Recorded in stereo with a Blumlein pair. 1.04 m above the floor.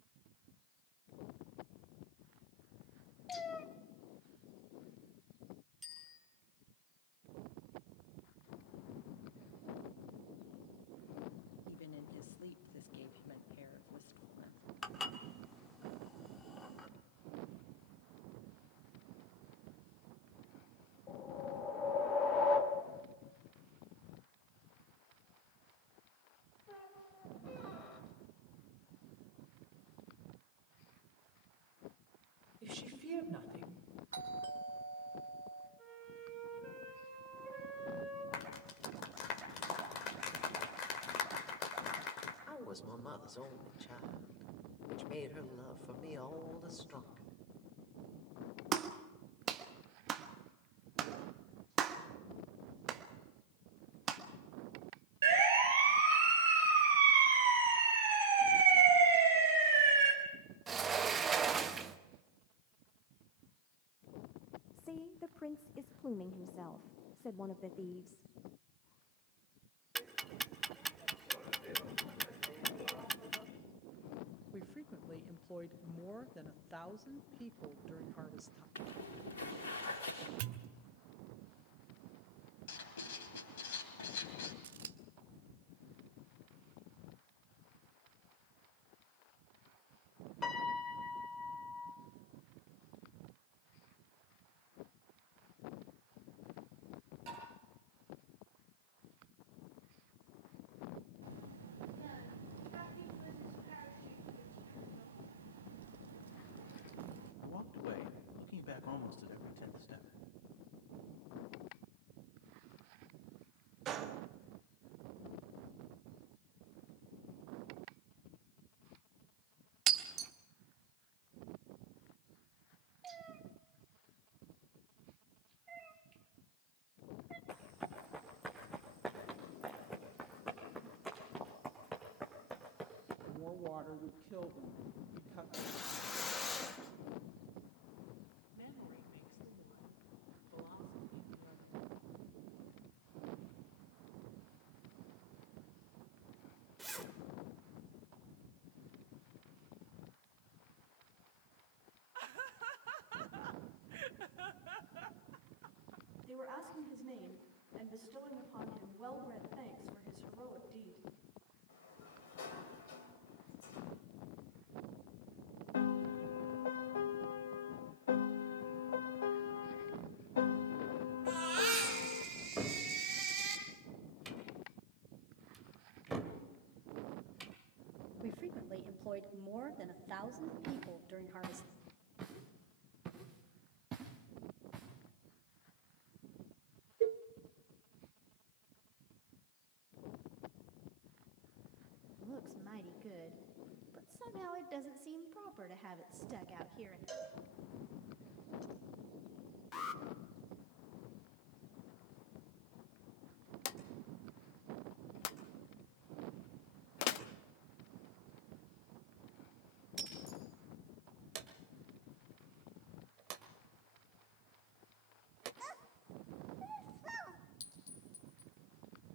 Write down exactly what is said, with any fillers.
Even in his sleep, this gave him an air of wistfulness. If she feared nothing, I was my mother's only child, which made her love for me all the stronger. "See, the prince is pluming himself," said one of the thieves. We frequently employed more than a thousand people during harvest time. Almost at every tenth step. More water would kill them. We cut them. They were asking his name and bestowing upon him well-bred thanks for his heroic deed. We frequently employed more than a thousand people during harvest. Looks mighty good, but somehow it doesn't seem proper to have it stuck out here in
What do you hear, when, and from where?
3.3 s a cat meowing: 20° left, 1.0 m
5.8 s a bicycle bell: straight ahead, 6 m
11.7 s a woman speaking: 60° left, 1.5 m
14.8 s dishes clattering: 15° left, 1.6 m
21.1 s a whoosh: 25° left, 2 m
26.7 s a squeak: 30° left, 3 m
32.6 s a woman speaking: 30° right, 4.5 m
34.1 s a doorbell: 70° right, 1.6 m
35.8 s a flute: 35° right, 8 m
38.3 s a clap: 35° left, 3 m
42.5 s a woman speaking: 10° left, 3 m
48.7 s a clap: 30° right, 1.4 m
55.2 s a siren: 65° right, 4.5 m
60.7 s a sliding door: 20° right, 1.2 m
64.8 s a woman speaking: 15° left, 0.7 m
70.0 s ticking: 5° right, 0.7 m
74.5 s a woman speaking: straight ahead, 1.1 m
78.8 s footsteps: 65° left, 4.5 m
80.4 s a pop: 50° right, 0.9 m
82.7 s writing: 55° left, 3.5 m
84.6 s scissors: 60° right, 0.6 m
90.4 s a piano: 15° left, 2 m
97.3 s tapping: 40° right, 9 m
101.2 s a child speaking: 65° right, 1.4 m
107.4 s a man speaking: 65° left, 1.2 m
113.8 s a gunshot: 30° right, 1.5 m
119.9 s breaking glass: 30° right, 1.4 m
123.0 s a cat meowing: 20° right, 1.4 m
127.5 s running footsteps: 5° right, 4.5 m
133.3 s a woman speaking: 30° right, 1.3 m
135.5 s a whoosh: 15° left, 1.3 m
138.5 s a woman speaking: 65° left, 4 m
146.8 s a zipper: 5° right, 1.5 m
152.2 s laughter: 55° right, 0.7 m
156.3 s a woman speaking: 30° right, 6.5 m
161.7 s a sliding door: 60° left, 3 m
165.7 s a piano: 65° left, 0.6 m
171.2 s a baby crying: 40° right, 6.5 m
172.6 s a cupboard door: 10° right, 2.5 m
178.2 s a woman speaking: 40° right, 1.6 m
180.7 s footsteps: 30° right, 7 m
187.0 s a cowbell: 55° right, 0.5 m
192.2 s a woman speaking: 20° right, 1.6 m
197.1 s a cowbell: 10° right, 7 m
199.7 s an alarm: 25° left, 1.4 m
203.7 s a drawer: 45° left, 0.8 m
210.0 s breaking glass: 20° right, 6.5 m
211.3 s a drawer: 40° right, 1.7 m
215.6 s a child speaking: 15° right, 1.3 m
217.6 s a clink: 55° left, 3 m